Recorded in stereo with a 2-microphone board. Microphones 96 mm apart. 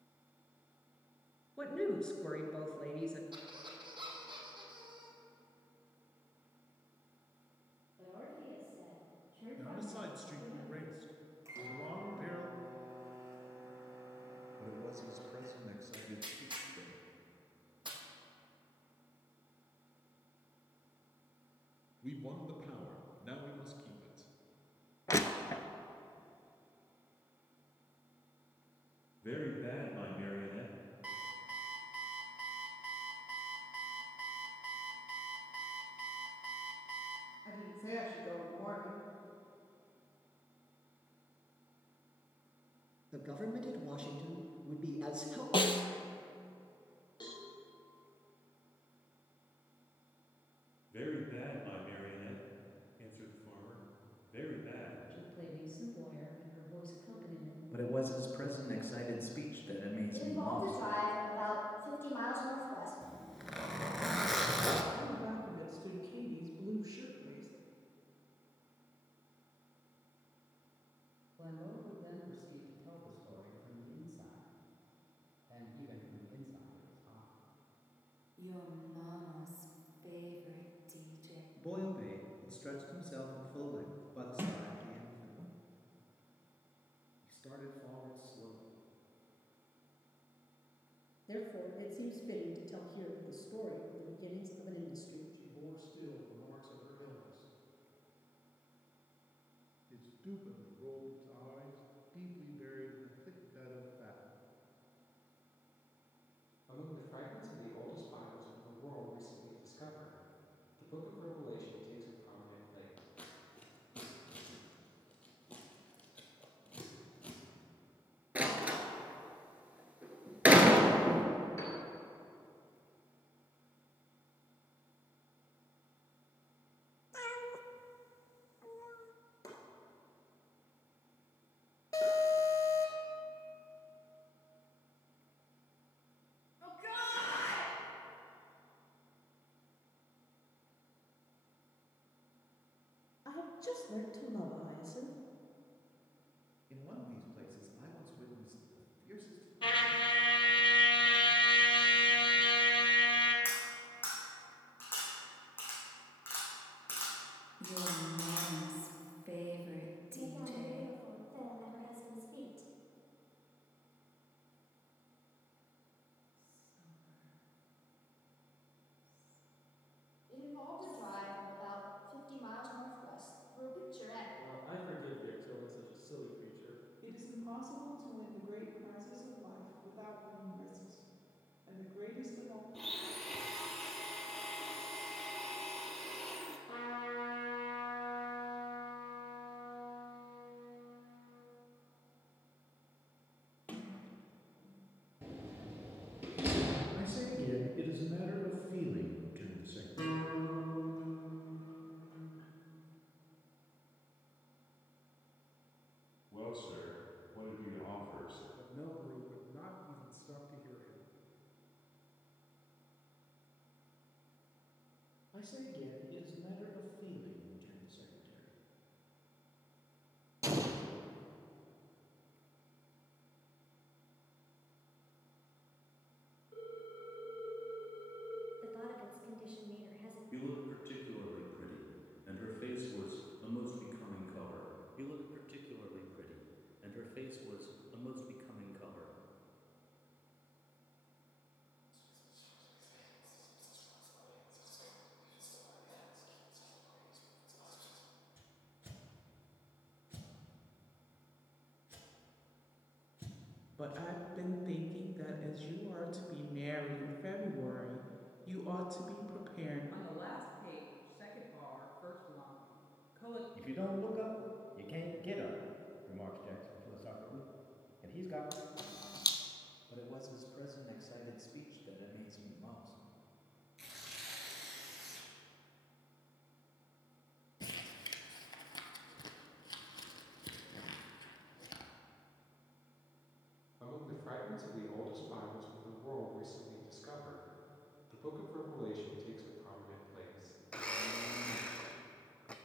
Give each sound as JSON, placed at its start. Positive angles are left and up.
{"t": 1.6, "sound": "a woman speaking", "side_deg": 10, "distance_m": 1.2}
{"t": 3.3, "sound": "a squeak", "side_deg": -60, "distance_m": 2.0}
{"t": 8.0, "sound": "a woman speaking", "side_deg": -25, "distance_m": 2.5}
{"t": 9.6, "sound": "a man speaking", "side_deg": -5, "distance_m": 1.4}
{"t": 11.4, "sound": "a microwave", "side_deg": -35, "distance_m": 1.7}
{"t": 14.6, "sound": "a man speaking", "side_deg": -35, "distance_m": 1.3}
{"t": 15.9, "sound": "tearing paper", "side_deg": -60, "distance_m": 1.6}
{"t": 22.0, "sound": "a man speaking", "side_deg": -10, "distance_m": 1.2}
{"t": 25.1, "sound": "crushing", "side_deg": 35, "distance_m": 0.5}
{"t": 29.2, "sound": "a man speaking", "side_deg": 25, "distance_m": 1.2}
{"t": 31.0, "sound": "an alarm clock", "side_deg": -15, "distance_m": 1.1}
{"t": 37.5, "sound": "a woman speaking", "side_deg": 35, "distance_m": 1.5}
{"t": 43.1, "sound": "a man speaking", "side_deg": -10, "distance_m": 1.2}
{"t": 45.5, "sound": "a snare drum", "side_deg": 65, "distance_m": 0.6}
{"t": 47.2, "sound": "a cowbell", "side_deg": 50, "distance_m": 3.5}
{"t": 50.9, "sound": "a man speaking", "side_deg": 20, "distance_m": 2.0}
{"t": 55.1, "sound": "a woman speaking", "side_deg": 10, "distance_m": 2.5}
{"t": 57.7, "sound": "a man speaking", "side_deg": 25, "distance_m": 1.2}
{"t": 60.1, "sound": "a woman speaking", "side_deg": 25, "distance_m": 3.5}
{"t": 63.0, "sound": "a zipper", "side_deg": 0, "distance_m": 0.9}
{"t": 64.9, "sound": "a woman speaking", "side_deg": -40, "distance_m": 1.9}
{"t": 71.4, "sound": "a man speaking", "side_deg": -45, "distance_m": 3.0}
{"t": 78.4, "sound": "a woman speaking", "side_deg": -35, "distance_m": 1.9}
{"t": 81.6, "sound": "a man speaking", "side_deg": 10, "distance_m": 1.4}
{"t": 84.4, "sound": "a sliding door", "side_deg": -20, "distance_m": 0.7}
{"t": 87.2, "sound": "a man speaking", "side_deg": 15, "distance_m": 1.5}
{"t": 91.3, "sound": "a woman speaking", "side_deg": 45, "distance_m": 1.6}
{"t": 95.3, "sound": "a man speaking", "side_deg": 50, "distance_m": 2.5}
{"t": 99.9, "sound": "a man speaking", "side_deg": -15, "distance_m": 1.4}
{"t": 106.7, "sound": "a man speaking", "side_deg": 40, "distance_m": 3.0}
{"t": 113.0, "sound": "scissors", "side_deg": 15, "distance_m": 1.6}
{"t": 118.3, "sound": "a door slam", "side_deg": -15, "distance_m": 1.0}
{"t": 121.6, "sound": "a piano", "side_deg": 30, "distance_m": 2.0}
{"t": 127.1, "sound": "a cat meowing", "side_deg": 30, "distance_m": 0.6}
{"t": 129.4, "sound": "chopping", "side_deg": 40, "distance_m": 1.9}
{"t": 131.9, "sound": "an alarm", "side_deg": 40, "distance_m": 1.2}
{"t": 136.6, "sound": "a shout", "side_deg": 30, "distance_m": 1.4}
{"t": 143.2, "sound": "a woman speaking", "side_deg": 40, "distance_m": 1.5}
{"t": 146.7, "sound": "a man speaking", "side_deg": -20, "distance_m": 2.0}
{"t": 149.6, "sound": "a trumpet", "side_deg": 65, "distance_m": 0.8}
{"t": 153.4, "sound": "cutlery clinking", "side_deg": 20, "distance_m": 3.0}
{"t": 157.6, "sound": "a woman speaking", "side_deg": -25, "distance_m": 1.8}
{"t": 160.1, "sound": "a woman speaking", "side_deg": -40, "distance_m": 2.5}
{"t": 166.4, "sound": "whispering", "side_deg": -20, "distance_m": 1.5}
{"t": 170.3, "sound": "a woman speaking", "side_deg": 65, "distance_m": 2.5}
{"t": 174.4, "sound": "a man speaking", "side_deg": 40, "distance_m": 2.0}
{"t": 177.0, "sound": "a woman speaking", "side_deg": -40, "distance_m": 2.0}
{"t": 182.7, "sound": "a blender", "side_deg": 5, "distance_m": 1.1}
{"t": 186.7, "sound": "a trumpet", "side_deg": 65, "distance_m": 2.0}
{"t": 193.7, "sound": "a sliding door", "side_deg": 15, "distance_m": 1.1}
{"t": 195.2, "sound": "a door slam", "side_deg": -25, "distance_m": 1.2}
{"t": 196.9, "sound": "a man speaking", "side_deg": -25, "distance_m": 1.7}
{"t": 200.0, "sound": "a guitar", "side_deg": 45, "distance_m": 3.0}
{"t": 206.3, "sound": "a man speaking", "side_deg": 60, "distance_m": 2.5}
{"t": 208.6, "sound": "a man speaking", "side_deg": 25, "distance_m": 1.4}
{"t": 215.3, "sound": "a man speaking", "side_deg": 55, "distance_m": 2.5}
{"t": 220.4, "sound": "an explosion", "side_deg": -40, "distance_m": 0.7}
{"t": 226.5, "sound": "a ringtone", "side_deg": 75, "distance_m": 2.0}
{"t": 228.6, "sound": "a woman speaking", "side_deg": -10, "distance_m": 1.8}
{"t": 230.3, "sound": "a man speaking", "side_deg": 25, "distance_m": 1.9}
{"t": 235.0, "sound": "a man speaking", "side_deg": -20, "distance_m": 1.5}
{"t": 241.9, "sound": "whispering", "side_deg": 50, "distance_m": 3.5}
{"t": 248.4, "sound": "a whoosh", "side_deg": -25, "distance_m": 1.9}
{"t": 253.8, "sound": "a woman speaking", "side_deg": 0, "distance_m": 1.5}
{"t": 259.9, "sound": "a woman speaking", "side_deg": 25, "distance_m": 1.2}
{"t": 263.6, "sound": "a man speaking", "side_deg": 15, "distance_m": 1.8}
{"t": 268.5, "sound": "a camera shutter", "side_deg": 50, "distance_m": 0.8}
{"t": 269.9, "sound": "a man speaking", "side_deg": 40, "distance_m": 1.6}
{"t": 273.8, "sound": "tearing paper", "side_deg": -5, "distance_m": 2.0}
{"t": 277.6, "sound": "crumpling", "side_deg": 55, "distance_m": 0.7}
{"t": 283.8, "sound": "a man speaking", "side_deg": 0, "distance_m": 3.5}
{"t": 290.7, "sound": "a blender", "side_deg": 10, "distance_m": 0.8}